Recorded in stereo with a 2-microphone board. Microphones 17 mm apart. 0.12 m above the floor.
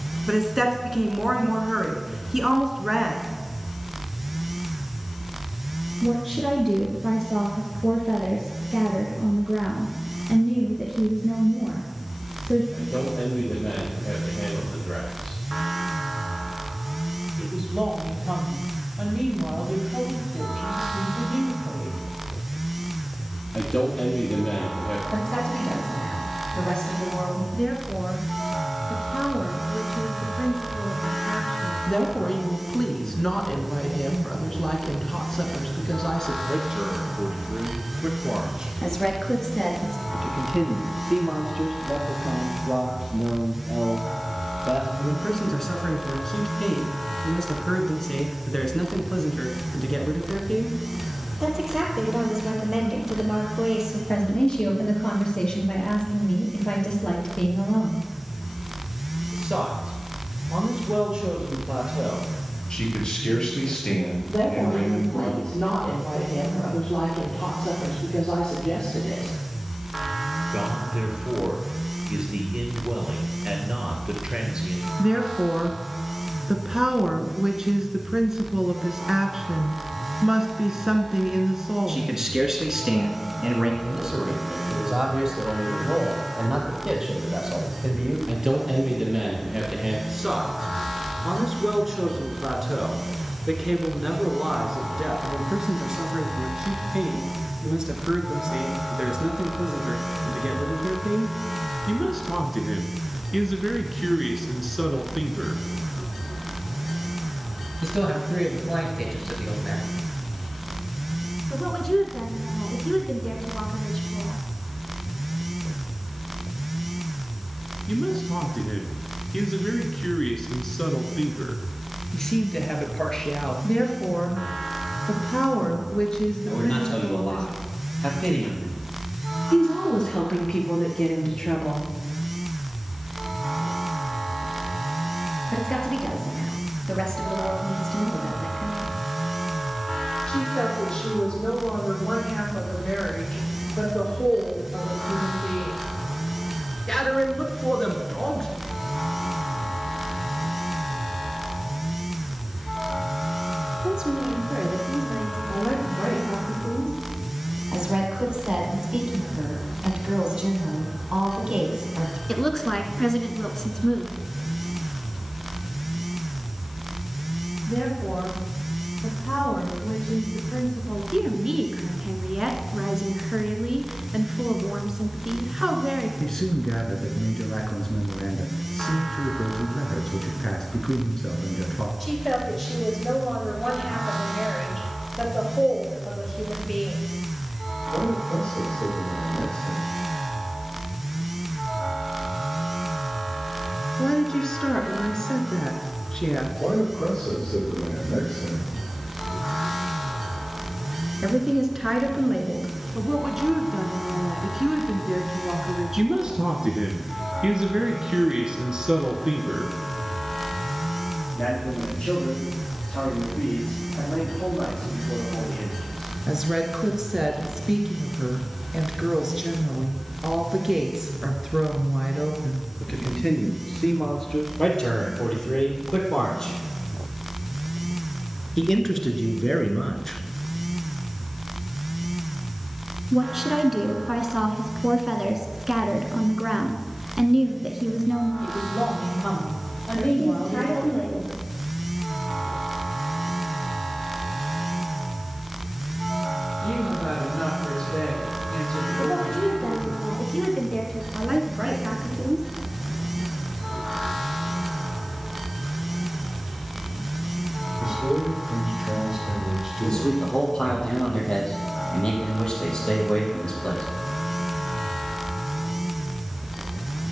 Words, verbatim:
but his steps became more and more hurried. He almost ran. What should I do if I saw his poor feathers scattered on the ground, and knew that he was no more? Could... I don't envy the men who have to handle the drafts. It was long in coming, and meanwhile their troubled fortunes seemed to dissipate. I don't envy the men who have... But it's got to be done somehow. The rest of the world. Therefore, the power, which is the principle of this action... Therefore you will please not invite him, brothers, like him to hot suppers, because I said... Red turn, forty-three, quick march. As Redcliffe said... To continue, sea monsters, leprechauns, rocks, gnomes, elves... But when persons are suffering from acute pain, you must have heard them say that there is nothing pleasanter than to get rid of their pain. That's exactly what I was recommending to the Marquess. Presently she opened the conversation by asking me if I disliked being alone. Besides, on this well-chosen plateau, she could scarcely stand. Therefore, please not invite him or others like him to hot suppers because I suggested it. God, therefore, is the indwelling and not the transient. Therefore, the power, which is the principle of this action, must be something in the soul. She could scarcely stand and reign in this arrangement. It is obvious that only the roll, and not the pitch of the vessel, can be used. I don't envy the men who have to handle. Besides, on this well-chosen plateau, the cable never lies at depth. When persons are suffering from acute pain, you must have heard them say that there is nothing pleasanter than to get rid of their pain. You must talk to him. He is a very curious and subtle thinker. We still have three of the flying stages, said the old man. But what would you have done, Ned, if you had been dared to walk a ridgepole? You must talk to him. He is a very curious and subtle thinker. He seemed to have a partiality. Therefore, the power which is the... I would not tell you a lie. Have pity on him. He's always helping people that get into trouble. But it's got to be done somehow. The rest of the world needs to know about that country. She felt that she was no longer one half of a marriage, but the whole of a human being. Gather and look for them, dogs! What's really infer that these nights are like bright happy things? As Redcliffe said in speaking of her, and girls generally, all the gates are... It looks like President Wilson's moved. Therefore, the power, which is the principle... Dear me, cried Henriette, rising hurriedly and full of warm sympathy. How very... He soon gathered that Major Lackland's memorandum seemed to refer to letters which had passed between himself and Judge Hawkins. She felt that she was no longer one half of a marriage, but the whole of a human being. What a fuss it's taken there, medicine. Why did you start when I said that? She asked. Quite oppressive, said the man next to him. Everything is tied up and labeled. But what would you have done, Lorella, if you had been dared to walk a ridge? You must talk to him. He is a very curious and subtle thinker. Men, women, and children, tarring the reeds, had lain whole nights before the holy images. As Redcliffe said, speaking of her, and girls generally, all the gates are thrown wide open. But to continue, sea monsters... Right turn, forty-three, quick march. He interested you very much. What should I do if I saw his poor feathers scattered on the ground, and knew that he was no more? It was long in coming, and meanwhile tied up and labeled. You have had enough for today, answered the... But what would you have done if you had been there to... I like bright, happy things. The story of Prince Charles Edwards to sweep the whole pile down on their heads and make them wish they'd stay away from this place.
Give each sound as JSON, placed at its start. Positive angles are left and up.
{"t": 0.3, "sound": "a woman speaking", "side_deg": -15, "distance_m": 1.4}
{"t": 6.0, "sound": "a woman speaking", "side_deg": -5, "distance_m": 1.6}
{"t": 12.7, "sound": "a man speaking", "side_deg": 45, "distance_m": 4.5}
{"t": 17.4, "sound": "a woman speaking", "side_deg": -15, "distance_m": 3.5}
{"t": 23.5, "sound": "a man speaking", "side_deg": 35, "distance_m": 2.5}
{"t": 25.1, "sound": "a woman speaking", "side_deg": 75, "distance_m": 4.5}
{"t": 27.5, "sound": "a woman speaking", "side_deg": 15, "distance_m": 1.3}
{"t": 31.9, "sound": "a woman speaking", "side_deg": 25, "distance_m": 1.6}
{"t": 36.5, "sound": "a man speaking", "side_deg": -40, "distance_m": 2.0}
{"t": 38.8, "sound": "a woman speaking", "side_deg": 25, "distance_m": 2.0}
{"t": 40.1, "sound": "a man speaking", "side_deg": -5, "distance_m": 2.5}
{"t": 45.0, "sound": "a man speaking", "side_deg": 20, "distance_m": 1.5}
{"t": 51.4, "sound": "a woman speaking", "side_deg": -20, "distance_m": 3.0}
{"t": 54.1, "sound": "a woman speaking", "side_deg": 60, "distance_m": 2.5}
{"t": 59.3, "sound": "a man speaking", "side_deg": -55, "distance_m": 2.5}
{"t": 62.7, "sound": "a man speaking", "side_deg": 55, "distance_m": 3.0}
{"t": 64.3, "sound": "a woman speaking", "side_deg": 65, "distance_m": 3.5}
{"t": 70.5, "sound": "a man speaking", "side_deg": -55, "distance_m": 2.5}
{"t": 75.0, "sound": "a woman speaking", "side_deg": -25, "distance_m": 1.2}
{"t": 81.9, "sound": "a man speaking", "side_deg": -25, "distance_m": 1.7}
{"t": 83.8, "sound": "a man speaking", "side_deg": -25, "distance_m": 3.0}
{"t": 88.3, "sound": "a man speaking", "side_deg": -25, "distance_m": 3.5}
{"t": 90.1, "sound": "a man speaking", "side_deg": -10, "distance_m": 2.0}
{"t": 95.2, "sound": "a man speaking", "side_deg": -40, "distance_m": 1.6}
{"t": 101.9, "sound": "a man speaking", "side_deg": 0, "distance_m": 1.2}
{"t": 107.8, "sound": "a man speaking", "side_deg": 0, "distance_m": 2.0}
{"t": 111.5, "sound": "a woman speaking", "side_deg": 15, "distance_m": 1.8}
{"t": 117.9, "sound": "a man speaking", "side_deg": 25, "distance_m": 1.1}
{"t": 122.1, "sound": "a man speaking", "side_deg": 25, "distance_m": 1.7}
{"t": 123.6, "sound": "a woman speaking", "side_deg": 45, "distance_m": 1.9}
{"t": 126.5, "sound": "a man speaking", "side_deg": 70, "distance_m": 3.5}
{"t": 129.5, "sound": "a woman speaking", "side_deg": 45, "distance_m": 2.5}
{"t": 135.5, "sound": "a woman speaking", "side_deg": 35, "distance_m": 2.5}
{"t": 140.3, "sound": "a woman speaking", "side_deg": 65, "distance_m": 4.5}
{"t": 146.9, "sound": "a man speaking", "side_deg": 25, "distance_m": 1.6}
{"t": 153.8, "sound": "a woman speaking", "side_deg": -50, "distance_m": 2.5}
{"t": 155.5, "sound": "a woman speaking", "side_deg": 65, "distance_m": 3.0}
{"t": 157.7, "sound": "a woman speaking", "side_deg": -65, "distance_m": 3.0}
{"t": 162.3, "sound": "a woman speaking", "side_deg": 20, "distance_m": 1.1}
{"t": 167.7, "sound": "a woman speaking", "side_deg": 75, "distance_m": 4.5}
{"t": 171.1, "sound": "a woman speaking", "side_deg": -25, "distance_m": 1.2}
{"t": 176.2, "sound": "a man speaking", "side_deg": 30, "distance_m": 1.5}
{"t": 182.0, "sound": "a woman speaking", "side_deg": 10, "distance_m": 3.0}
{"t": 187.9, "sound": "a man speaking", "side_deg": 70, "distance_m": 6.0}
{"t": 194.0, "sound": "a woman speaking", "side_deg": 35, "distance_m": 1.5}
{"t": 196.6, "sound": "a man speaking", "side_deg": 60, "distance_m": 5.5}
{"t": 201.2, "sound": "a woman speaking", "side_deg": -15, "distance_m": 1.6}
{"t": 202.9, "sound": "a woman speaking", "side_deg": -20, "distance_m": 1.3}
{"t": 206.0, "sound": "a man speaking", "side_deg": -40, "distance_m": 1.3}
{"t": 211.3, "sound": "a man speaking", "side_deg": 75, "distance_m": 4.5}
{"t": 216.3, "sound": "a woman speaking", "side_deg": -20, "distance_m": 1.6}
{"t": 222.8, "sound": "a man speaking", "side_deg": 20, "distance_m": 2.0}
{"t": 224.6, "sound": "a man speaking", "side_deg": 40, "distance_m": 2.5}
{"t": 228.6, "sound": "a man speaking", "side_deg": 15, "distance_m": 1.3}
{"t": 233.1, "sound": "a woman speaking", "side_deg": -15, "distance_m": 1.1}
{"t": 238.4, "sound": "a woman speaking", "side_deg": 70, "distance_m": 4.5}
{"t": 240.0, "sound": "a woman speaking", "side_deg": 60, "distance_m": 2.5}
{"t": 246.6, "sound": "a woman speaking", "side_deg": 65, "distance_m": 5.0}
{"t": 249.0, "sound": "a woman speaking", "side_deg": 35, "distance_m": 2.5}
{"t": 251.1, "sound": "a woman speaking", "side_deg": -20, "distance_m": 1.6}
{"t": 257.8, "sound": "a man speaking", "side_deg": -5, "distance_m": 3.5}
{"t": 259.8, "sound": "a man speaking", "side_deg": 60, "distance_m": 4.0}